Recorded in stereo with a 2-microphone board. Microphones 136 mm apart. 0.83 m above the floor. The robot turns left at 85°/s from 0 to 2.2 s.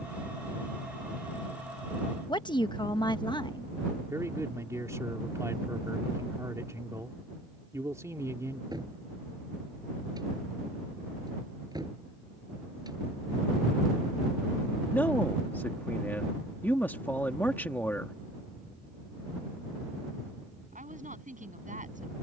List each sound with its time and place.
2.3 s a woman speaking: 35° left (ahead or behind)
4.1 s a man speaking: 20° right (ahead or behind)
8.7 s a cupboard door: 30° right (ahead or behind)
14.9 s a man speaking: 15° left (ahead or behind)
20.7 s a woman speaking: 70° right (ahead or behind)